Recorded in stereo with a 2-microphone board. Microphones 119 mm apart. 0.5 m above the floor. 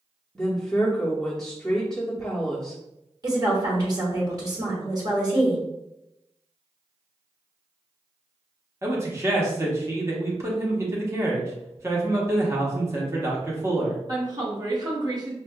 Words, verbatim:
Then Ferko went straight to the palace. Isabel found herself able to smile as well as he. I would suggest, said she, that we put him into the carriage, drive him up to the house, and send for Doctor Fuller. I'm hungry, hungry to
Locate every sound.
0.3 s a woman speaking: 5° left (ahead or behind), 0.8 m
3.2 s a woman speaking: 35° right (ahead or behind), 1.2 m
8.8 s a man speaking: 25° right (ahead or behind), 0.8 m
14.1 s a woman speaking: 35° right (ahead or behind), 0.9 m